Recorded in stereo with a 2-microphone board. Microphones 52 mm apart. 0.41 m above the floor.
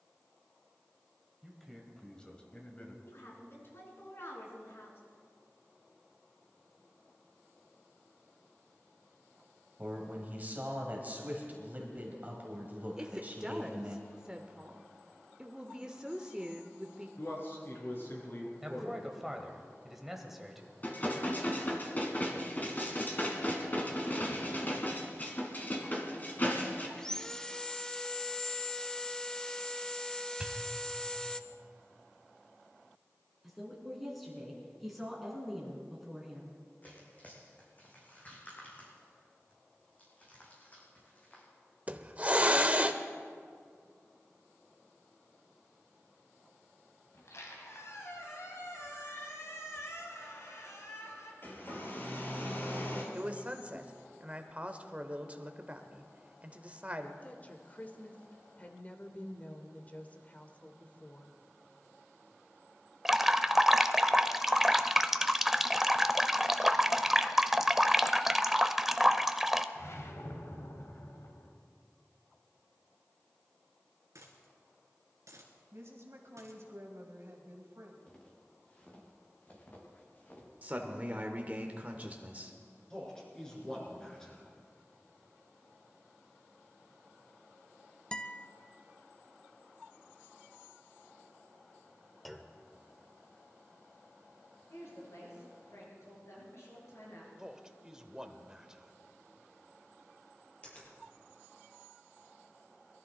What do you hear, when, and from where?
1.4 s a man speaking: centre (ahead or behind), 1.7 m; by 3.0 s 35° left (ahead or behind), 1.9 m
3.1 s a woman speaking: 55° left (ahead or behind), 3.5 m
9.8 s a man speaking: 30° right (ahead or behind), 2.5 m
13.0 s a woman speaking: 15° right (ahead or behind), 0.8 m
17.2 s a man speaking: 50° left (ahead or behind), 4.5 m
18.6 s a man speaking: 5° right (ahead or behind), 1.9 m
20.8 s dishes clattering: 35° left (ahead or behind), 2.5 m
27.0 s sawing: 10° left (ahead or behind), 0.6 m
30.4 s a pop: 15° right (ahead or behind), 2 m
33.4 s a woman speaking: centre (ahead or behind), 4 m
36.8 s tearing paper: 35° left (ahead or behind), 4.5 m
41.9 s a hiss: 25° right (ahead or behind), 0.7 m
47.1 s a squeak: 65° left (ahead or behind), 2.5 m
51.4 s a hair dryer: 45° left (ahead or behind), 3.5 m
53.1 s a man speaking: 25° right (ahead or behind), 1.0 m
57.2 s a woman speaking: 30° left (ahead or behind), 1.2 m
63.0 s dripping: 10° right (ahead or behind), 0.6 m
69.8 s a whoosh: 60° left (ahead or behind), 1.6 m
74.2 s a dropped coin: 70° right (ahead or behind), 3 m
75.7 s a woman speaking: 60° right (ahead or behind), 2.5 m
78.1 s footsteps: 20° left (ahead or behind), 4 m; by 80.5 s 40° left (ahead or behind), 5 m
80.6 s a man speaking: 30° right (ahead or behind), 1.2 m
82.9 s a man speaking: 15° left (ahead or behind), 5 m
88.1 s a guitar: 15° left (ahead or behind), 0.6 m
92.2 s a clunk: 5° left (ahead or behind), 0.9 m
94.7 s a woman speaking: 70° left (ahead or behind), 7 m
97.4 s a man speaking: 15° right (ahead or behind), 1.1 m
100.6 s a finger snap: 25° left (ahead or behind), 6.5 m